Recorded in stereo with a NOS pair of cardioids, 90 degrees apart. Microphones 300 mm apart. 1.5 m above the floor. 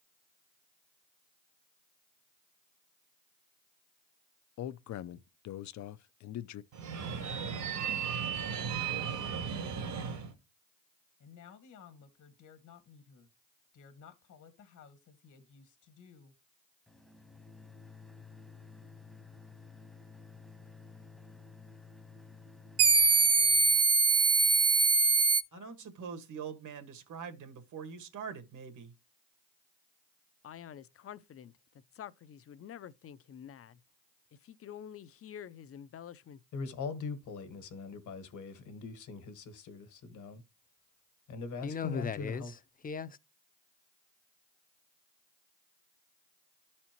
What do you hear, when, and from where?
4.6 s a man speaking: 65° left, 0.6 m
6.7 s a phone ringing: 70° right, 1.7 m
11.2 s a woman speaking: 70° left, 1.6 m
16.9 s a microwave: straight ahead, 0.9 m
22.8 s a scream: 50° right, 0.5 m
25.5 s a man speaking: 70° right, 1.6 m
30.4 s a man speaking: 45° left, 0.6 m
36.5 s a man speaking: 70° left, 1.6 m
41.6 s a man speaking: 25° left, 0.6 m